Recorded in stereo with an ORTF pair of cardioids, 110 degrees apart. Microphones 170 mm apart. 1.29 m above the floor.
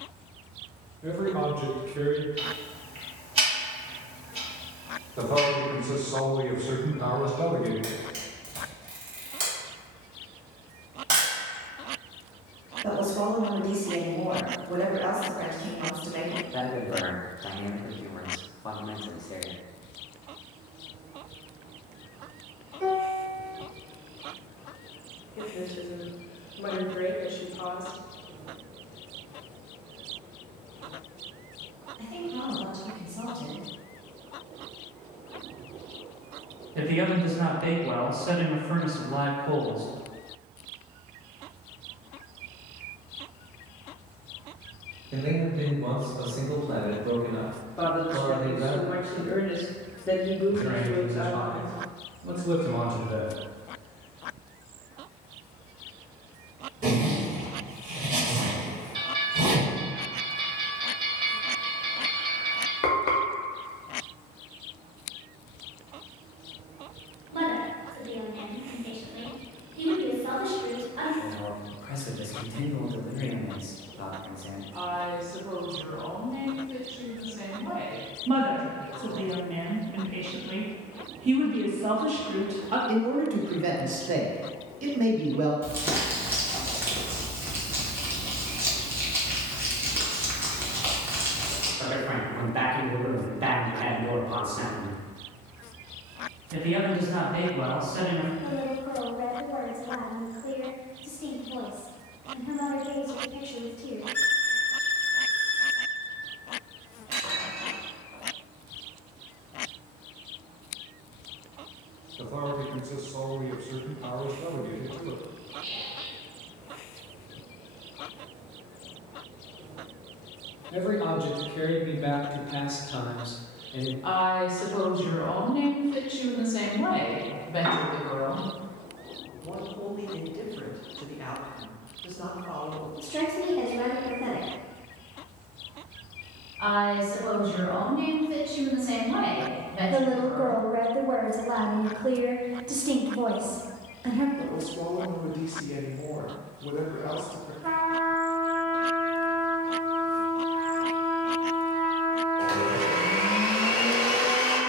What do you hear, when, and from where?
1.0 s a man speaking: 15° right, 0.7 m
2.4 s ticking: 35° right, 1.0 m
5.2 s a man speaking: 50° right, 1.1 m
7.8 s a camera shutter: 50° right, 1.1 m
12.8 s a woman speaking: 40° right, 1.4 m
16.5 s a man speaking: 25° left, 0.5 m
22.8 s a piano: 30° right, 1.1 m
25.4 s a woman speaking: 60° left, 0.6 m
32.0 s a woman speaking: 30° right, 1.5 m
36.8 s a man speaking: 70° right, 1.1 m
45.1 s a man speaking: 65° right, 1.2 m
47.8 s a woman speaking: 15° left, 0.7 m
50.5 s a man speaking: 50° right, 1.4 m
56.8 s a zipper: 60° right, 1.3 m
58.9 s a bell: 30° right, 0.6 m
62.8 s frying: 60° left, 0.7 m
67.3 s a woman speaking: 35° right, 1.3 m
71.2 s a man speaking: 70° left, 0.6 m
74.7 s a woman speaking: 25° right, 1.0 m
78.3 s a woman speaking: 45° right, 0.8 m
82.9 s a man speaking: 50° right, 0.6 m
85.6 s crumpling: 15° right, 0.7 m
91.8 s a man speaking: 35° right, 1.2 m
96.5 s a man speaking: 60° right, 1.3 m
98.4 s a woman speaking: 45° left, 1.0 m
104.1 s a violin: 10° left, 0.9 m
107.1 s dishes clattering: 40° right, 1.5 m
112.2 s a man speaking: 45° right, 0.6 m
115.6 s a squeak: 60° right, 0.7 m
120.7 s a man speaking: 35° left, 0.6 m
124.0 s a woman speaking: 30° left, 0.7 m
127.6 s a piano: 50° right, 1.4 m
129.4 s a man speaking: 10° left, 0.8 m
133.0 s a woman speaking: 5° left, 0.6 m
136.6 s a woman speaking: 30° right, 1.4 m
139.9 s a woman speaking: 25° right, 0.6 m
144.4 s a woman speaking: 50° left, 0.5 m
147.6 s a trumpet: 25° right, 0.8 m
152.4 s a blender: 30° left, 0.8 m